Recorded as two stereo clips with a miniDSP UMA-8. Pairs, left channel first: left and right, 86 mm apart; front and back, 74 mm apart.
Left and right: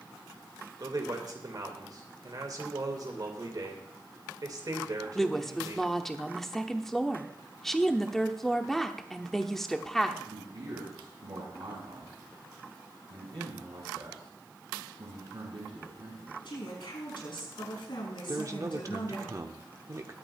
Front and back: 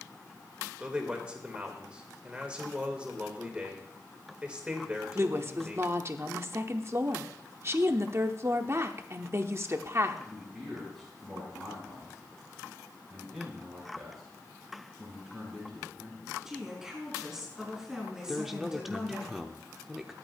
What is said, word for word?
So they went to the mountains, and as it was a lovely day, they stayed there. Louis was lodging on the second floor, she in the third floor back, and they used to pass. Years more miles, and in more fast, when he turned into a prince. Gee, a countess of a family. There's another time to come. Like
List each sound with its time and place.
0.8 s a man speaking: 110° right, 2 m
5.2 s a woman speaking: 175° left, 0.9 m
10.2 s a man speaking: 95° right, 4.5 m
16.4 s a woman speaking: 95° left, 6 m
18.3 s a man speaking: 95° right, 0.9 m